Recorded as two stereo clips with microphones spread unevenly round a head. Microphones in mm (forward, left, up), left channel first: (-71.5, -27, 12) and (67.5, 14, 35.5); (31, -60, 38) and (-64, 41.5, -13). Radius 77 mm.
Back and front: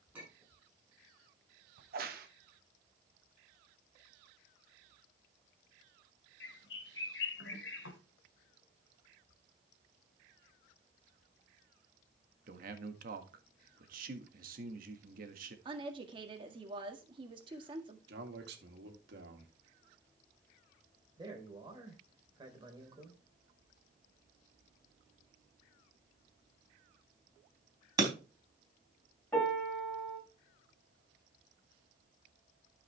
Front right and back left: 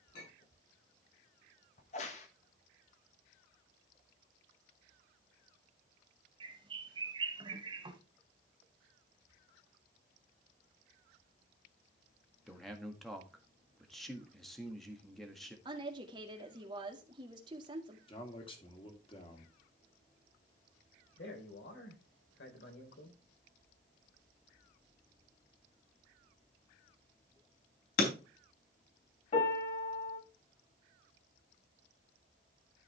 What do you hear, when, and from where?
0.1 s a clink: 60° right, 8 m
1.8 s a crack: 5° left, 1.5 m
6.4 s a bird: 165° right, 1.7 m
12.5 s a man speaking: 50° left, 1.6 m
15.7 s a woman speaking: 75° left, 1.9 m
18.1 s a man speaking: 15° left, 2.5 m
21.2 s a man speaking: 45° right, 3.5 m
28.0 s breaking glass: 45° right, 4 m
29.3 s a piano: 85° right, 5 m